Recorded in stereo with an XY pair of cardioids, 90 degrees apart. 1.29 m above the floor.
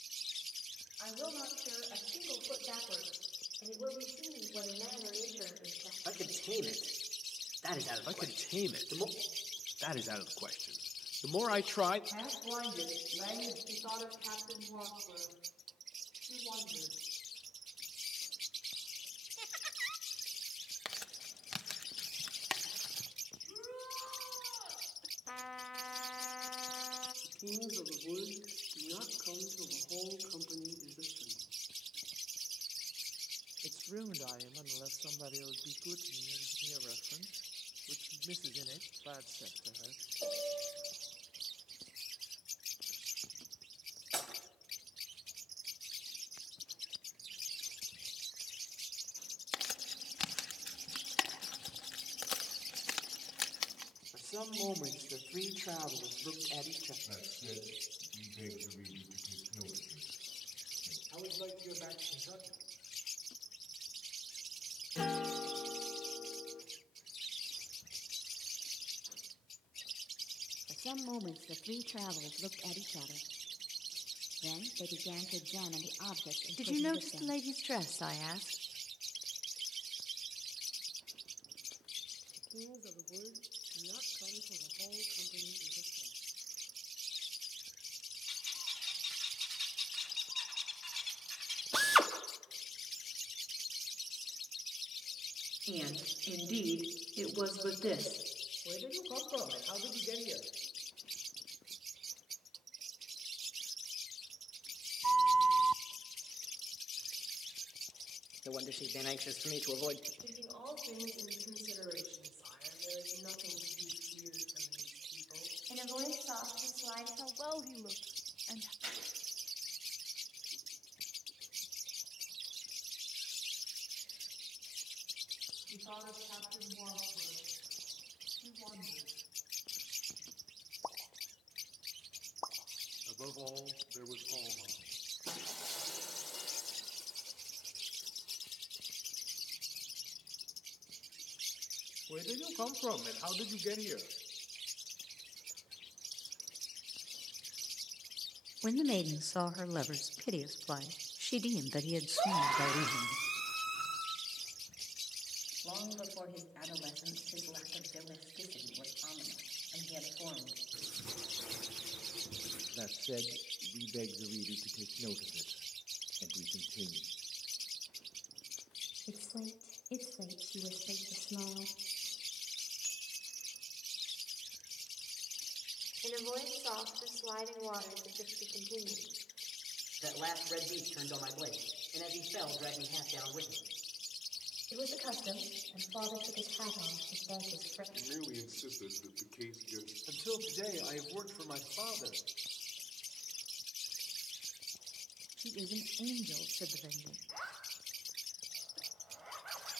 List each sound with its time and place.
1.0 s a woman speaking: 15° right, 9 m; by 6.0 s 25° right, 4.5 m
6.0 s a man speaking: 15° right, 3 m
8.1 s a man speaking: 35° left, 0.9 m
12.1 s a woman speaking: 35° right, 9.5 m
13.7 s a woman speaking: 65° right, 4.5 m
19.4 s laughter: 35° right, 1.0 m
20.9 s crumpling: 5° right, 1.4 m
23.5 s a shout: 65° right, 8 m
25.3 s a trumpet: 15° left, 0.9 m
27.2 s a woman speaking: 5° left, 3 m
33.6 s a woman speaking: 50° right, 0.6 m
40.2 s a piano: 5° right, 3.5 m
44.1 s breaking glass: 40° right, 3.5 m
49.5 s crumpling: 35° left, 1.3 m
54.1 s a woman speaking: 15° right, 3 m
57.0 s a man speaking: 5° left, 7 m
61.1 s a man speaking: 70° right, 5 m
65.0 s a guitar: 35° left, 1.7 m
70.7 s a woman speaking: 25° left, 0.8 m
76.6 s a woman speaking: 15° left, 0.6 m
82.4 s a woman speaking: 70° right, 1.2 m
88.3 s a bird: 25° left, 3 m
91.7 s a drill: 15° right, 1.6 m
95.7 s a woman speaking: 35° right, 3 m
98.7 s a man speaking: 35° left, 1.9 m
105.0 s a flute: 40° right, 0.6 m
108.5 s a man speaking: 45° left, 1.1 m
110.2 s a woman speaking: 60° right, 6.5 m
115.7 s a woman speaking: 40° right, 6.5 m
117.2 s a woman speaking: 10° left, 0.9 m
118.8 s a gunshot: 70° right, 8 m
125.7 s a woman speaking: 45° right, 8.5 m
130.8 s a pop: 40° left, 0.6 m
133.1 s a man speaking: 40° right, 2.5 m
135.3 s breaking glass: 5° right, 8.5 m
142.1 s a man speaking: 25° left, 1.4 m
148.6 s a woman speaking: 15° left, 0.7 m
152.2 s a scream: 50° right, 3.5 m
155.6 s a woman speaking: 15° left, 3.5 m
160.7 s writing: 70° right, 7 m
162.7 s a man speaking: 15° right, 0.9 m
169.1 s a woman speaking: 55° left, 1.6 m
172.8 s a chime: 15° right, 3 m
176.0 s a woman speaking: 15° right, 5 m
180.0 s a man speaking: 55° right, 4.5 m
184.7 s a woman speaking: 30° right, 7 m
187.9 s a man speaking: 10° left, 3 m
190.1 s a man speaking: 5° right, 3 m
195.4 s a woman speaking: 55° right, 0.9 m
197.3 s a zipper: 30° right, 4.5 m